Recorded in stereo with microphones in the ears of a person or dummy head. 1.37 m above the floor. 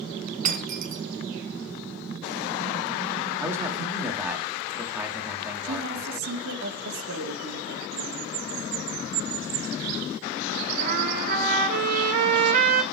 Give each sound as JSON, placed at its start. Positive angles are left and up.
{"t": 0.5, "sound": "breaking glass", "side_deg": -50, "distance_m": 3.0}
{"t": 3.4, "sound": "a man speaking", "side_deg": -10, "distance_m": 2.5}
{"t": 5.6, "sound": "a woman speaking", "side_deg": -65, "distance_m": 3.0}
{"t": 10.8, "sound": "a trumpet", "side_deg": -45, "distance_m": 2.0}